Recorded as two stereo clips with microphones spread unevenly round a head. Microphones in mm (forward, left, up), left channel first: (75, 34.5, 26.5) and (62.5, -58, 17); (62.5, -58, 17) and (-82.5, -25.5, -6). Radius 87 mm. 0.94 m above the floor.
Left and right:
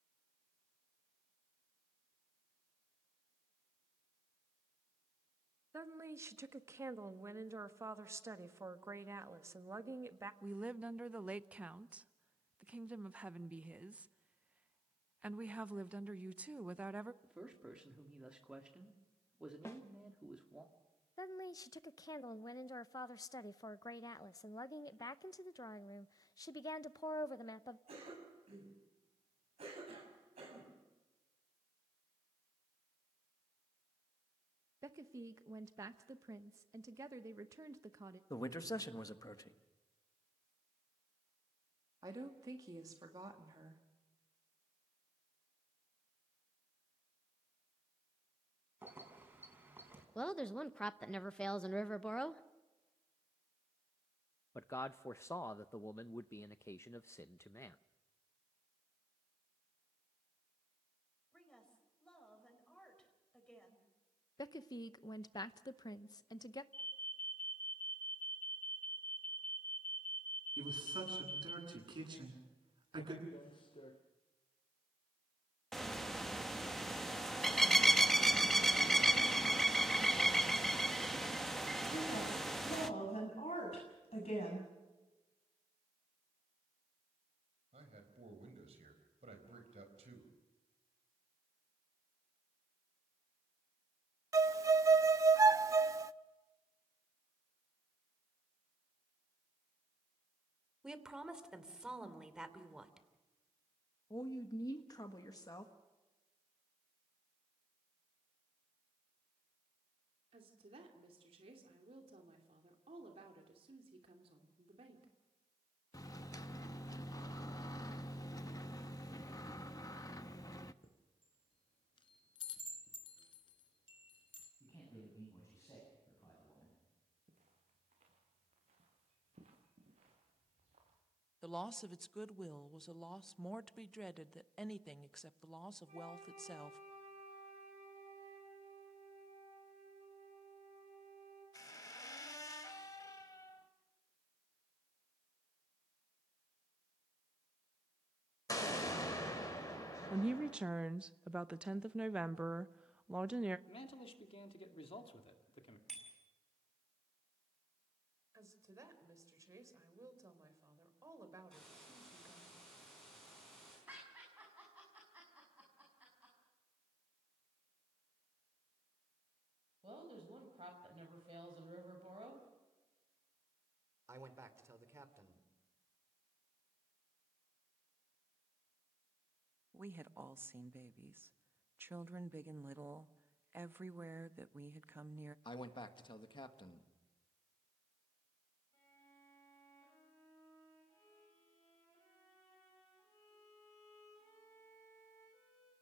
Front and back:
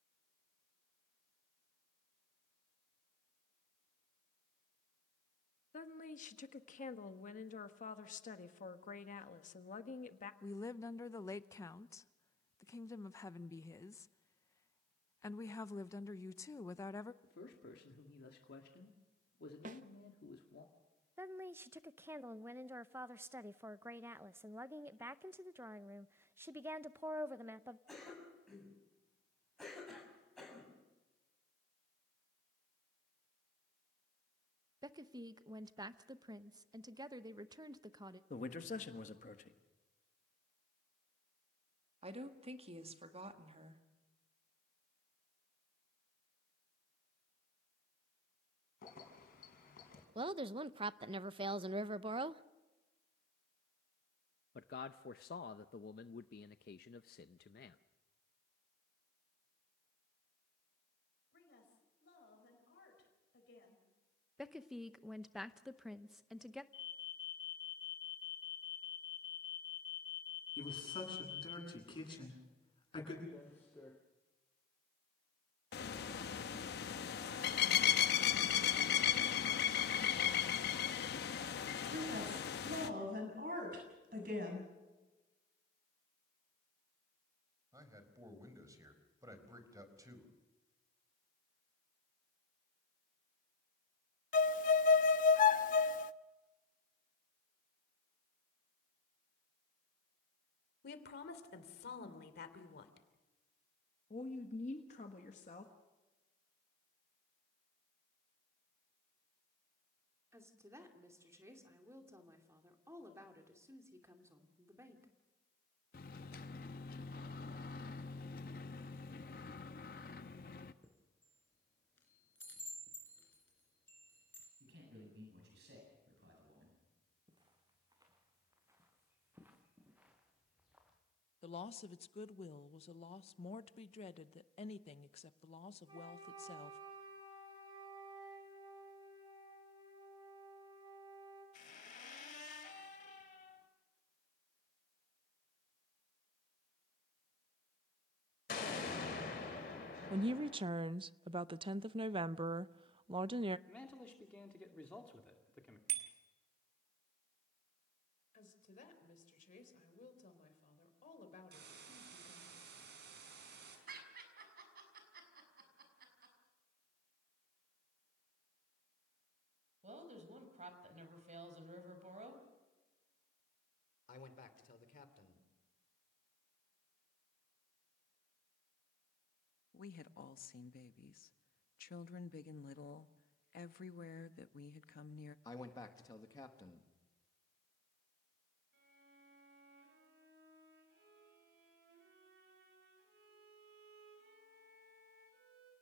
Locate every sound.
5.7 s a woman speaking: 45° right, 1.5 m
10.4 s a woman speaking: 70° right, 0.6 m
17.2 s a man speaking: 20° right, 2 m
19.6 s a snare drum: 150° left, 1.1 m
21.2 s a woman speaking: 115° left, 0.5 m
27.9 s a cough: 100° right, 7 m
34.8 s a woman speaking: 145° right, 0.8 m
38.3 s a man speaking: 35° left, 1.5 m
42.0 s a woman speaking: 155° right, 2 m
48.8 s keys jangling: 30° right, 6 m
50.1 s a woman speaking: 165° left, 0.6 m
54.5 s a man speaking: 20° left, 0.5 m
61.3 s a woman speaking: straight ahead, 5 m
64.4 s a woman speaking: 90° left, 0.7 m
66.7 s an alarm: 10° left, 3.5 m
70.6 s a man speaking: 70° right, 10 m
73.3 s footsteps: 65° left, 3.5 m
75.7 s a bird: 5° right, 1.3 m
81.9 s a woman speaking: 125° left, 7 m
87.7 s a man speaking: 125° right, 4.5 m
94.3 s a violin: 45° right, 0.8 m
100.8 s a woman speaking: 15° right, 2.5 m
104.1 s a woman speaking: 35° left, 1.5 m
110.3 s a woman speaking: 125° right, 2.5 m
115.9 s a microwave: 30° left, 0.9 m
120.8 s a chime: 65° left, 3 m
124.6 s a man speaking: 155° left, 8.5 m
127.3 s footsteps: 135° right, 4 m; by 131.0 s 105° right, 6 m
131.4 s a woman speaking: 10° right, 0.7 m
135.9 s a flute: 135° right, 10 m
141.5 s a squeak: 35° left, 2 m
148.5 s an explosion: 30° left, 4 m
150.1 s a woman speaking: 170° right, 0.6 m
153.7 s a man speaking: 70° left, 2.5 m
155.9 s a bicycle bell: 170° left, 2 m
158.3 s a woman speaking: 45° right, 4 m
161.5 s a hiss: 165° left, 5 m
163.9 s laughter: straight behind, 6 m
169.8 s a woman speaking: 155° right, 5 m
174.1 s a man speaking: 40° right, 3 m
179.7 s a woman speaking: 35° right, 1.0 m
185.4 s a man speaking: 60° left, 1.6 m
188.7 s a violin: 155° left, 7 m